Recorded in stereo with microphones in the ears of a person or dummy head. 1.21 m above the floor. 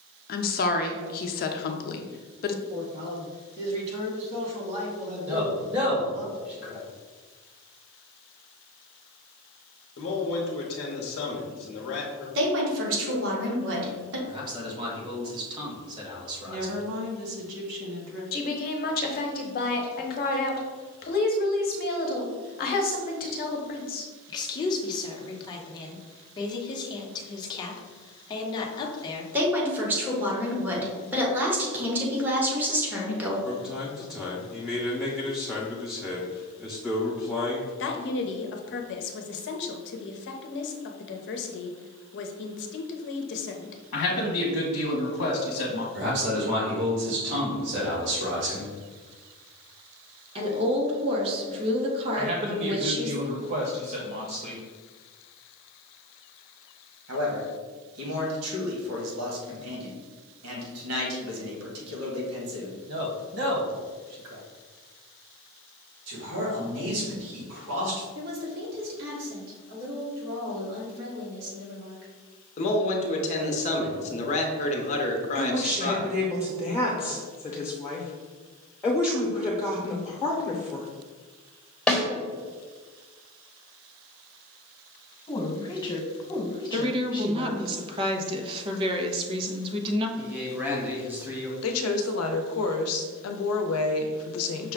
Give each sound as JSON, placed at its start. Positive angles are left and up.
{"t": 0.3, "sound": "a woman speaking", "side_deg": 50, "distance_m": 0.6}
{"t": 2.7, "sound": "a man speaking", "side_deg": -35, "distance_m": 2.0}
{"t": 5.2, "sound": "a man speaking", "side_deg": -25, "distance_m": 1.3}
{"t": 10.0, "sound": "a man speaking", "side_deg": 50, "distance_m": 0.9}
{"t": 12.3, "sound": "a woman speaking", "side_deg": -65, "distance_m": 1.3}
{"t": 14.3, "sound": "a man speaking", "side_deg": -25, "distance_m": 1.5}
{"t": 16.5, "sound": "a woman speaking", "side_deg": -80, "distance_m": 1.2}
{"t": 18.3, "sound": "a woman speaking", "side_deg": 45, "distance_m": 0.8}
{"t": 24.3, "sound": "a woman speaking", "side_deg": 30, "distance_m": 0.8}
{"t": 29.3, "sound": "a woman speaking", "side_deg": -10, "distance_m": 1.2}
{"t": 33.5, "sound": "a man speaking", "side_deg": 0, "distance_m": 0.6}
{"t": 37.8, "sound": "a woman speaking", "side_deg": 65, "distance_m": 0.8}
{"t": 43.9, "sound": "a man speaking", "side_deg": 70, "distance_m": 1.0}
{"t": 45.9, "sound": "a man speaking", "side_deg": -65, "distance_m": 1.9}
{"t": 50.4, "sound": "a woman speaking", "side_deg": -30, "distance_m": 1.1}
{"t": 52.2, "sound": "a man speaking", "side_deg": -50, "distance_m": 0.7}
{"t": 57.1, "sound": "a man speaking", "side_deg": -85, "distance_m": 1.6}
{"t": 62.9, "sound": "a man speaking", "side_deg": -75, "distance_m": 1.0}
{"t": 66.1, "sound": "a man speaking", "side_deg": -70, "distance_m": 1.7}
{"t": 68.2, "sound": "a woman speaking", "side_deg": -55, "distance_m": 1.9}
{"t": 72.6, "sound": "a man speaking", "side_deg": 40, "distance_m": 0.9}
{"t": 75.3, "sound": "a woman speaking", "side_deg": 15, "distance_m": 0.7}
{"t": 81.9, "sound": "a snare drum", "side_deg": 5, "distance_m": 1.3}
{"t": 85.3, "sound": "a woman speaking", "side_deg": 25, "distance_m": 1.0}
{"t": 86.7, "sound": "a woman speaking", "side_deg": -25, "distance_m": 0.6}
{"t": 90.2, "sound": "a man speaking", "side_deg": -10, "distance_m": 0.9}
{"t": 91.6, "sound": "a woman speaking", "side_deg": 85, "distance_m": 0.6}